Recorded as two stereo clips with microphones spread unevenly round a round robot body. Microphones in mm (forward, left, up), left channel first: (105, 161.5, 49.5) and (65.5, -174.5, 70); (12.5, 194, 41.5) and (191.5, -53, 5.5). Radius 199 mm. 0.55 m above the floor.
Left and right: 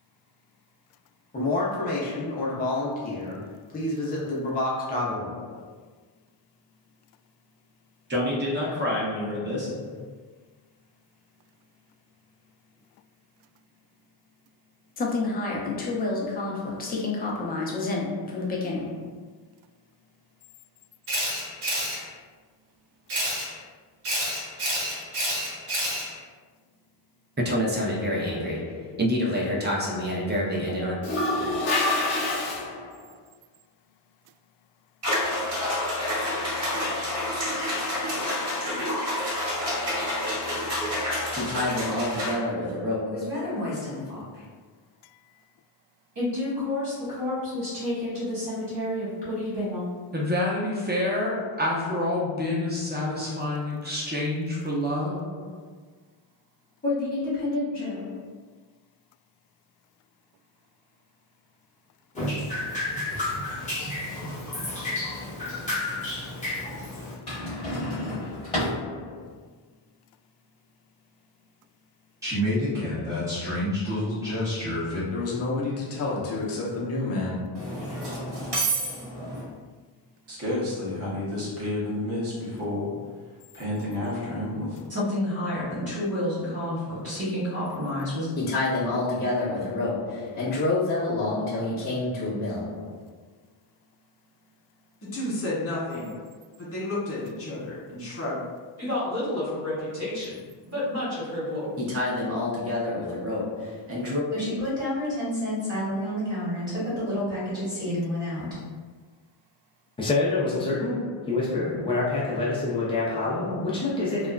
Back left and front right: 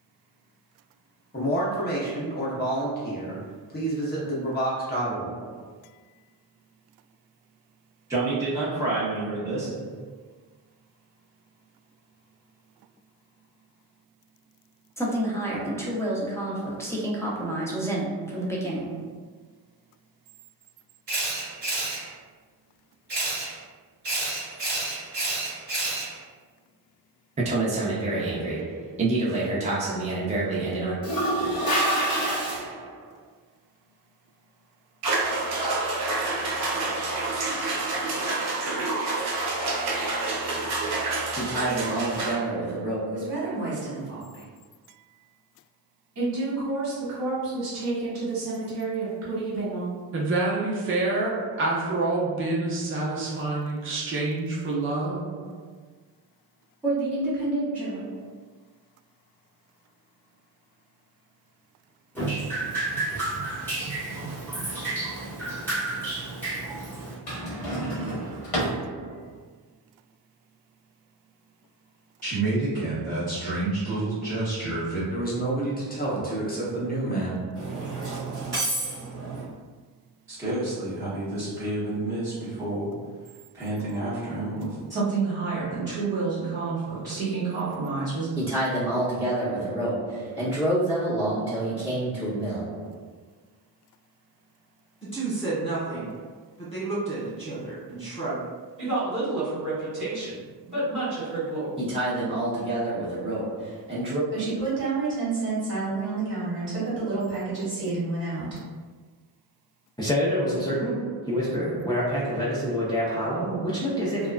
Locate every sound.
1.3 s a man speaking: 90° left, 0.7 m
8.1 s a man speaking: 105° right, 0.8 m
15.0 s a woman speaking: 40° left, 0.7 m
21.1 s a camera shutter: 120° right, 1.0 m
27.4 s a man speaking: 65° right, 0.6 m
31.0 s a toilet flushing: 140° left, 0.7 m
35.0 s a splash: 50° right, 1.1 m
41.4 s a man speaking: 45° right, 0.7 m
43.1 s a woman speaking: 45° right, 1.5 m
46.1 s a woman speaking: 70° right, 1.3 m
50.1 s a woman speaking: 40° right, 0.8 m
56.8 s a woman speaking: 35° left, 1.4 m
62.1 s dripping: 35° left, 1.3 m
67.3 s a drawer: 160° left, 0.8 m
72.2 s a man speaking: 175° right, 1.3 m
75.1 s a man speaking: 65° left, 0.9 m
77.5 s cutlery clinking: 115° right, 1.2 m
80.3 s a man speaking: 125° right, 0.8 m
84.9 s a woman speaking: 125° right, 1.6 m
88.4 s a man speaking: 50° left, 0.9 m
95.0 s a woman speaking: 55° left, 1.7 m
98.8 s a woman speaking: 110° right, 1.6 m
101.8 s a man speaking: 100° right, 0.7 m
104.3 s a woman speaking: 40° right, 1.6 m
110.0 s a man speaking: 55° left, 0.6 m